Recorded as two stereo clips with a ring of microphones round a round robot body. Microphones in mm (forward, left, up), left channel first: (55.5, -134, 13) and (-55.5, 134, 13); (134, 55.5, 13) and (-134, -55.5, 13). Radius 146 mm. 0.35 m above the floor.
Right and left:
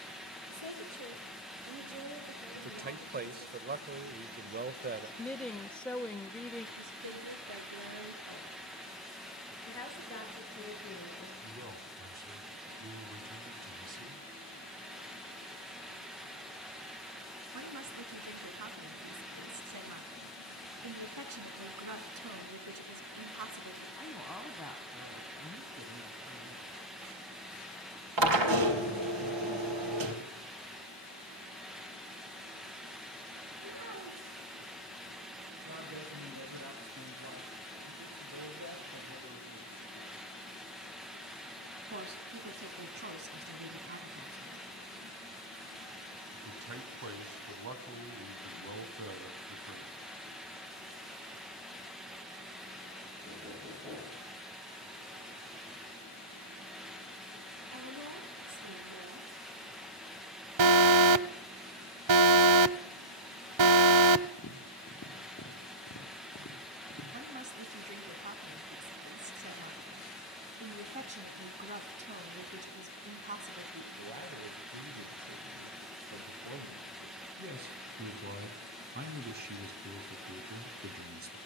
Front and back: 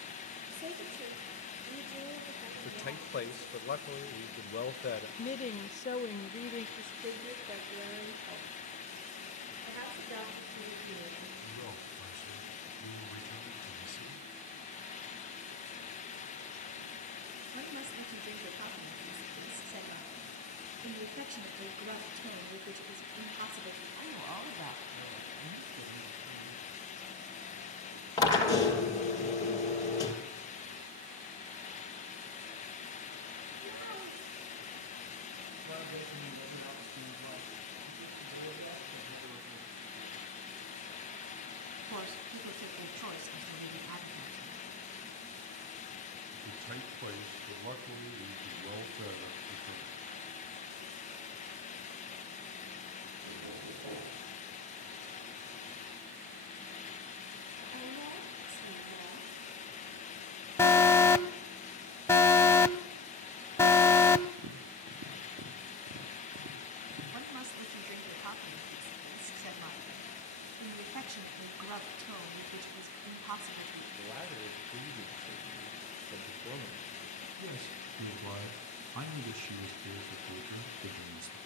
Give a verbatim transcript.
See the truth. It's a tight place, but luckily we've been well fed. Knitting, sewing, reading. Figure February. Pass about with you. You will, Mercer. You will return to the sea. One must let you drink your coffee, Miss said Margaret, in the affectionately gruff tone with which it was impossible to bring all that. Of course, people take their choice as to where they advertise. It's a tight place, but luckily we've been well fed up to drink. One must let you drink your coffee, said Margaret, in the affectionately gruff tone with which it was impossible to read. The latter is previous to the phone. Yes, he replied. I knew that she was close to Pedro, the dreams.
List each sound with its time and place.
0.5 s a woman speaking: 120° left, 8 m
2.5 s a man speaking: 65° left, 1.2 m
5.2 s a woman speaking: 15° left, 0.8 m
6.8 s a woman speaking: 120° left, 5.5 m
9.7 s a woman speaking: 150° right, 8 m
11.4 s a man speaking: 55° left, 3 m
17.5 s a woman speaking: 140° left, 4.5 m
24.0 s a woman speaking: 160° right, 3 m
28.2 s a drill: 100° left, 6.5 m
33.6 s a child speaking: 145° left, 7 m
35.6 s a man speaking: 160° left, 8.5 m
41.9 s a woman speaking: 170° left, 3.5 m
46.3 s a man speaking: 145° left, 3 m
53.2 s knocking: 160° right, 6 m
57.7 s a woman speaking: 160° left, 7.5 m
60.6 s an alarm: 105° left, 1.3 m
64.4 s tapping: 125° right, 9 m
67.1 s a woman speaking: straight behind, 3 m
74.0 s a man speaking: 115° left, 6 m
77.4 s a man speaking: 170° left, 3.5 m